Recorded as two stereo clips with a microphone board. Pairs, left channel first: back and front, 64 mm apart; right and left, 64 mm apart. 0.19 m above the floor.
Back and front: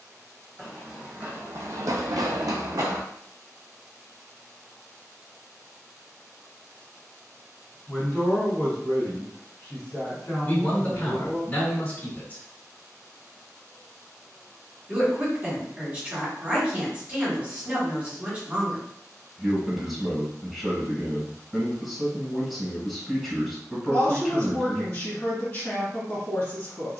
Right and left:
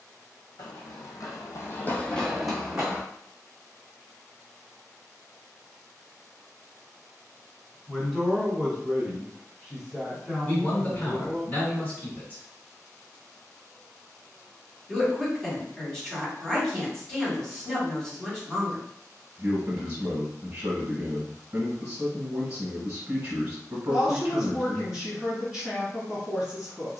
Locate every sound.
0.6 s running footsteps: 90° right, 0.8 m; by 3.0 s 15° left, 1.0 m
7.9 s a man speaking: straight behind, 1.8 m
10.4 s a man speaking: 140° right, 2.0 m
14.9 s a woman speaking: 25° right, 1.6 m
19.4 s a man speaking: 95° left, 1.0 m
23.9 s a woman speaking: 160° left, 1.7 m